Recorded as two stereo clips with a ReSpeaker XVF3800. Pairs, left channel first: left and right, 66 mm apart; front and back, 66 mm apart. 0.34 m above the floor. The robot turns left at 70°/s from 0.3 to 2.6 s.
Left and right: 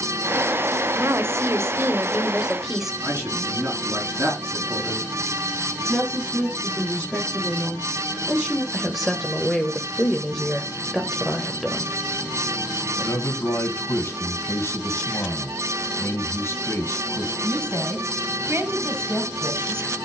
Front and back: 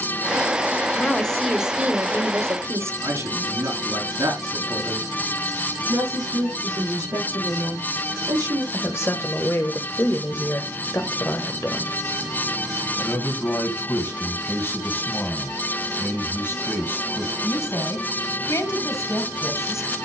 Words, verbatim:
Now I see your scheme of universal peace. I should not like that, said Porthos. Nancy Smith is a respectable man. And she would have sent him away with a flea in his ear. That's what I have done. Another dry twist in the case of a smile made his face quick. You say, granted this death wish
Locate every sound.
0.9 s a woman speaking: 55° right, 1.1 m; by 2.9 s 170° right, 1.1 m
3.0 s a man speaking: 145° right, 4 m
5.9 s a woman speaking: 165° right, 5.5 m
8.7 s a woman speaking: straight ahead, 1.1 m
13.0 s a man speaking: 50° left, 2.5 m
17.4 s a woman speaking: 35° right, 3 m